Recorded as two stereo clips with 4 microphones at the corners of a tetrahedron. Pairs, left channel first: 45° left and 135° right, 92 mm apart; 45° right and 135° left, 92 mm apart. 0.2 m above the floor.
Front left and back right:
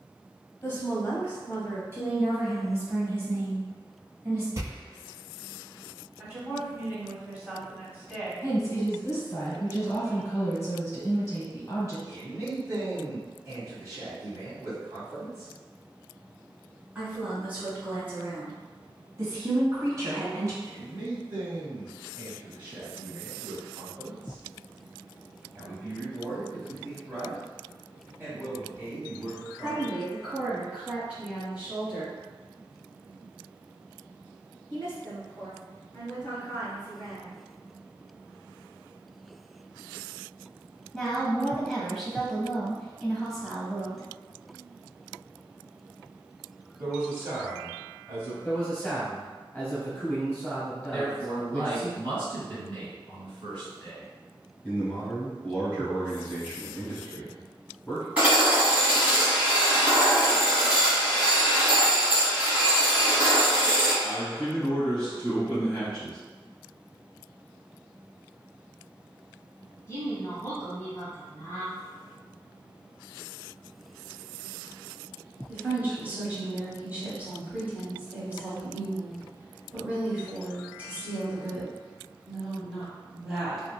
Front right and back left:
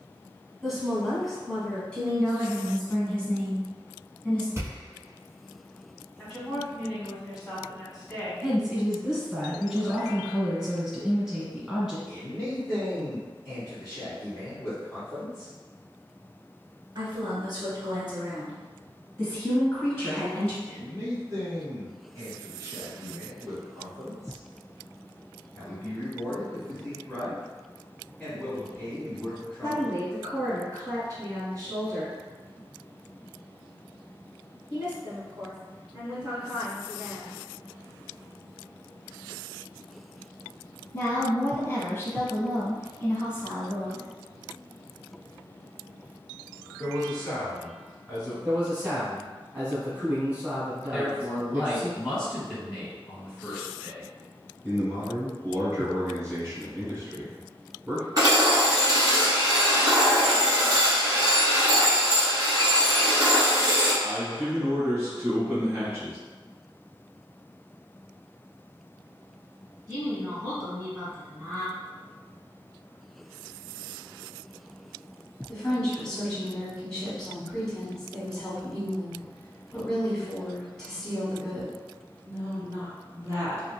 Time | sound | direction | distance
0.6 | a woman speaking | 55° left | 1.1 m
1.9 | a woman speaking | 110° right | 1.7 m
4.6 | a door slam | 175° right | 1.2 m
6.2 | a woman speaking | 145° right | 1.5 m
8.4 | a woman speaking | 70° left | 1.4 m
12.1 | a man speaking | 125° right | 1.4 m
16.9 | a woman speaking | 150° left | 1.9 m
19.2 | a woman speaking | 110° right | 1.7 m
20.6 | a man speaking | 165° left | 1.3 m
25.6 | a man speaking | 110° right | 1.8 m
29.6 | a woman speaking | 155° left | 1.6 m
34.7 | a woman speaking | 95° left | 1.7 m
40.9 | a woman speaking | 40° right | 1.1 m
46.8 | a man speaking | 100° right | 1.1 m
48.4 | a man speaking | 95° left | 1.1 m
50.9 | a man speaking | 150° right | 2.0 m
54.6 | a man speaking | 115° left | 1.3 m
58.2 | hammering | 155° left | 1.7 m
64.0 | a man speaking | 115° left | 1.7 m
69.9 | a woman speaking | 90° left | 1.8 m
75.5 | a woman speaking | 115° right | 1.2 m
82.3 | a woman speaking | 140° left | 1.1 m